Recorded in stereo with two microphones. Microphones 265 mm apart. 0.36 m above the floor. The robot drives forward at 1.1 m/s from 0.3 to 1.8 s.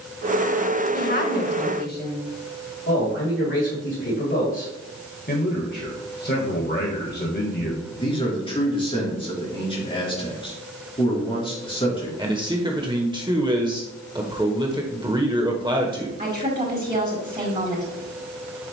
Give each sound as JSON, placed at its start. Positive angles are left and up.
{"t": 0.9, "sound": "a woman speaking", "side_deg": 35, "distance_m": 1.4}
{"t": 2.9, "sound": "a man speaking", "side_deg": 45, "distance_m": 2.5}
{"t": 5.3, "sound": "a man speaking", "side_deg": 35, "distance_m": 1.4}
{"t": 7.9, "sound": "a man speaking", "side_deg": 20, "distance_m": 4.0}
{"t": 12.2, "sound": "a man speaking", "side_deg": -15, "distance_m": 1.0}
{"t": 16.2, "sound": "a woman speaking", "side_deg": -25, "distance_m": 3.5}